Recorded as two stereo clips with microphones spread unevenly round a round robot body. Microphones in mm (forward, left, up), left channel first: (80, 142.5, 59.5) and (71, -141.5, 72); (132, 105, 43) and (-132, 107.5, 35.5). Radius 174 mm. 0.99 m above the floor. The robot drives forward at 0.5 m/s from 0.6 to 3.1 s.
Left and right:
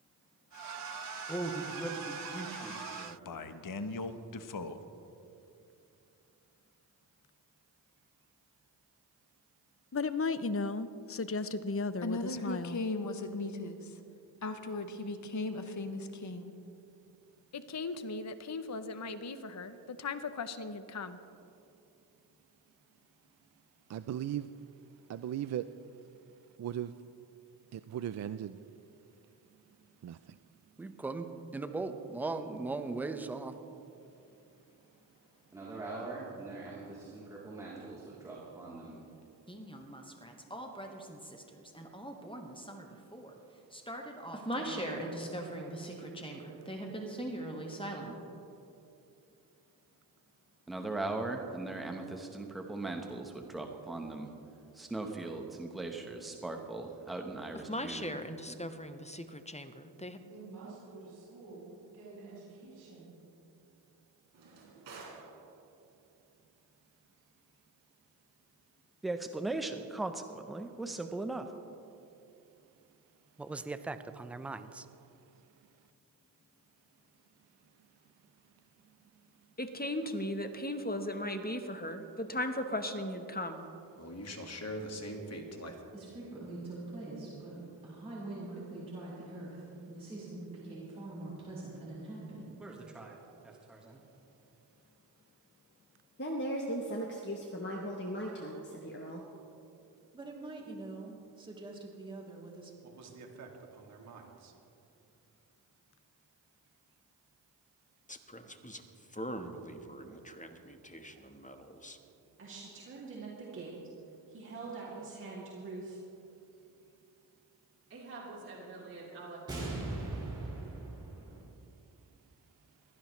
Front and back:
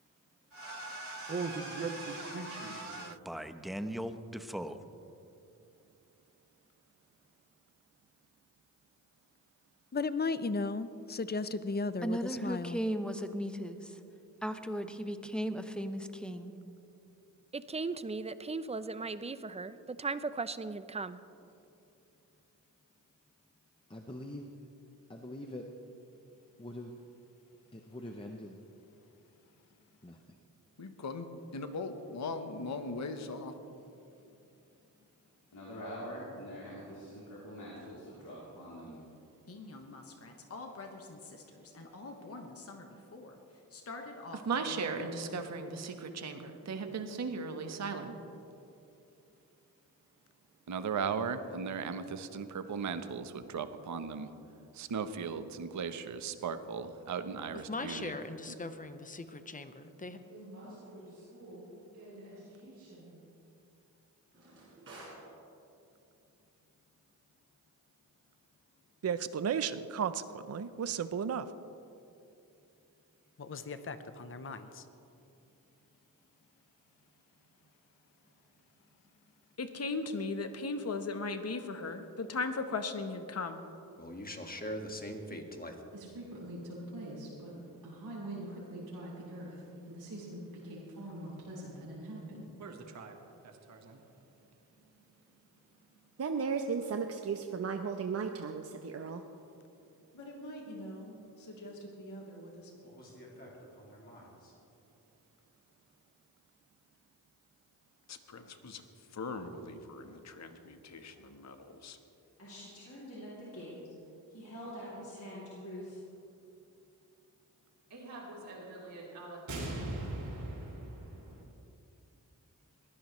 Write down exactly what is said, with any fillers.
Oh, the Dreadful Creatures by Daniel Defoe. But it might, you know, suggested the other Another with a smile. Another who came was Admetus. Afterward, he became a famous king. It came to me that, painful as it might be for her, the time for questioning had come. I believe, I believe it would have, it would have ended nothing. We've come in a boat, long, long ways off. Another hour, and their amethysts and purple mantles would drop upon them. Keen young muskrats, all brothers and sisters, and all born the summer before, started off... Of my share in discovering the secret chamber, they have been singularly silent. Another hour, and their amethyst and purple mantles would drop upon them. Snowfields and glaciers sparkle out in iris. Of my beauty. Share in discovering the secret chamber, they have... They must go to school, get an education. The explanation, consequently, was simple enough. What was the effect upon their minds? It came to me that, painful as it might be for her, the time for questioning had come. Well, you shall share the same fate, Life. This frequently took place, but a high wind quickly dried the earth, and the season became far more pleasant and inhabited. Where's the tribe? Asked Tarzan. Then there's been some excuse for my holding my tongue, said the Earl. But it might, you know, suggested the other with a... What was the effect upon their minds? This prince was a firm believer in the transmutation of metals. As she turned in at the gate, he held out his hand to Ruth. Ahab was evidently an ally.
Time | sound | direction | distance
1.3 | a man speaking | 155° left | 0.9 m
3.2 | a man speaking | 90° left | 0.9 m
9.9 | a woman speaking | 55° left | 0.7 m
12.0 | a woman speaking | 85° left | 1.1 m
17.5 | a woman speaking | 110° left | 0.7 m
23.9 | a man speaking | 70° right | 0.5 m
30.8 | a man speaking | 5° right | 1.0 m
35.5 | a man speaking | 10° right | 3 m
39.5 | a woman speaking | 20° left | 1.3 m
44.3 | a woman speaking | 160° left | 1.4 m
50.7 | a man speaking | 175° left | 0.9 m
57.5 | a woman speaking | 40° left | 0.9 m
60.3 | a woman speaking | 125° right | 6.5 m
64.3 | a drawer | 125° right | 3.5 m
69.0 | a woman speaking | 175° left | 0.6 m
73.4 | a man speaking | 5° right | 0.8 m
79.6 | a woman speaking | 30° left | 1.1 m
84.0 | a man speaking | 55° left | 1.9 m
85.9 | a woman speaking | 165° right | 6.5 m
92.6 | a man speaking | straight behind | 1.4 m
96.2 | a woman speaking | 145° left | 0.8 m
100.1 | a woman speaking | 20° right | 3 m
102.8 | a man speaking | 65° right | 2.5 m
108.1 | a man speaking | 25° left | 1.2 m
112.4 | a woman speaking | 45° right | 2.5 m
117.9 | a woman speaking | 145° right | 3.5 m
119.5 | an explosion | 170° right | 4.5 m